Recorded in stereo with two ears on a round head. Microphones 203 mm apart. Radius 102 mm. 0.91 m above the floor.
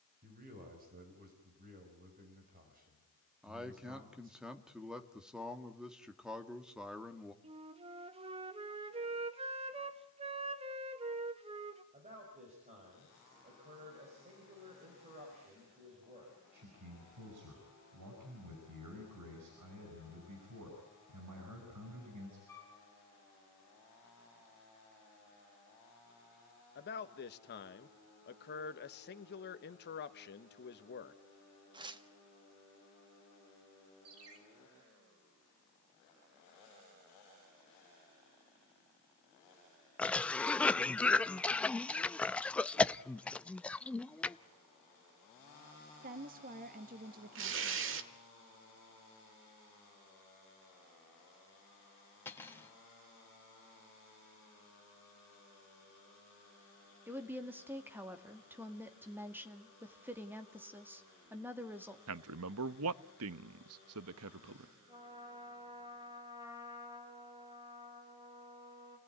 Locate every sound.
0.2 s a man speaking: 35° right (ahead or behind), 5.5 m
3.4 s a man speaking: 5° right (ahead or behind), 1.8 m
7.4 s a flute: 25° right (ahead or behind), 1.4 m
11.9 s a man speaking: 30° right (ahead or behind), 5.5 m
16.5 s a man speaking: 85° right, 6.5 m
22.5 s a flute: 10° left (ahead or behind), 9 m
26.8 s a man speaking: 45° left (ahead or behind), 1.2 m
31.7 s tearing paper: 20° right (ahead or behind), 1.3 m
34.0 s a ringtone: 65° right (ahead or behind), 4.5 m
40.0 s a cough: 5° left (ahead or behind), 0.6 m
46.0 s a woman speaking: 35° right (ahead or behind), 1.1 m
47.4 s tearing paper: 55° right (ahead or behind), 1.7 m
52.2 s cutlery clinking: 10° left (ahead or behind), 1.6 m
57.1 s a woman speaking: 10° right (ahead or behind), 1.9 m
62.1 s a man speaking: 65° right (ahead or behind), 0.8 m
64.9 s a trumpet: 15° right (ahead or behind), 4 m